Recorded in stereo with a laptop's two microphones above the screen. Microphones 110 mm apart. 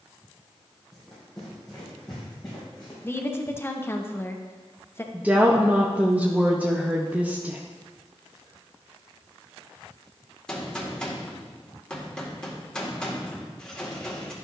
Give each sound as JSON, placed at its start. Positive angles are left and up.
{"t": 0.9, "sound": "running footsteps", "side_deg": 0, "distance_m": 2.5}
{"t": 3.0, "sound": "a woman speaking", "side_deg": 20, "distance_m": 0.8}
{"t": 5.1, "sound": "a woman speaking", "side_deg": -15, "distance_m": 0.8}
{"t": 10.5, "sound": "a gunshot", "side_deg": 10, "distance_m": 1.9}